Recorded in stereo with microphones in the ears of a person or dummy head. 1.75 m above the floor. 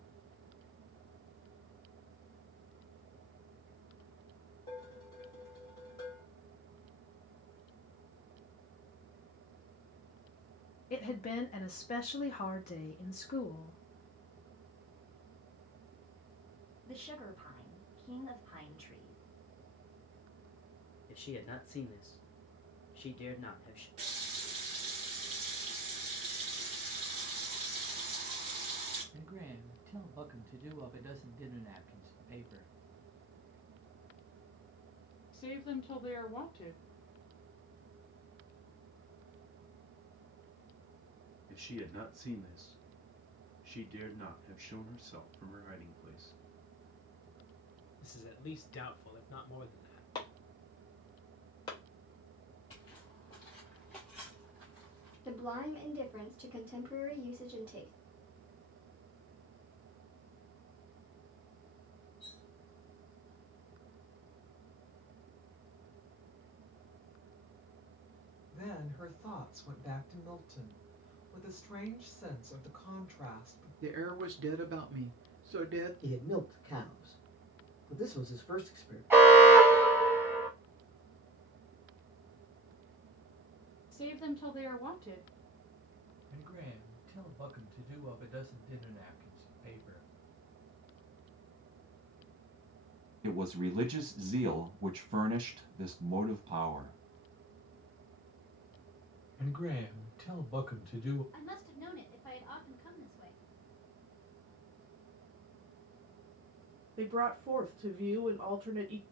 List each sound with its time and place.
4.7 s dishes clattering: 25° left (ahead or behind), 1.8 m
10.9 s a woman speaking: 35° left (ahead or behind), 0.7 m
16.9 s a woman speaking: 10° right (ahead or behind), 1.3 m
21.1 s a man speaking: 35° left (ahead or behind), 0.8 m
24.0 s a running tap: 35° right (ahead or behind), 1.0 m
29.1 s a man speaking: 15° right (ahead or behind), 0.6 m
35.3 s a woman speaking: 25° left (ahead or behind), 0.6 m
41.5 s a man speaking: 55° right (ahead or behind), 1.1 m
48.0 s a man speaking: 70° left (ahead or behind), 0.8 m
50.1 s chopping: 20° left (ahead or behind), 0.6 m
52.7 s footsteps: 25° left (ahead or behind), 1.9 m; by 55.1 s 15° right (ahead or behind), 2.5 m
55.2 s a woman speaking: 10° right (ahead or behind), 1.4 m
62.2 s cutlery clinking: 35° left (ahead or behind), 1.8 m
68.5 s a woman speaking: 5° right (ahead or behind), 1.5 m
73.8 s a man speaking: 65° right (ahead or behind), 0.7 m
76.0 s a man speaking: 15° left (ahead or behind), 1.3 m
79.1 s an alarm: 15° right (ahead or behind), 0.8 m
83.9 s a woman speaking: 15° left (ahead or behind), 1.0 m
86.3 s a man speaking: 40° right (ahead or behind), 1.1 m
93.2 s a man speaking: 40° right (ahead or behind), 0.6 m
99.4 s a man speaking: centre (ahead or behind), 1.5 m
101.3 s a woman speaking: 15° left (ahead or behind), 1.4 m
107.0 s a woman speaking: 25° right (ahead or behind), 0.6 m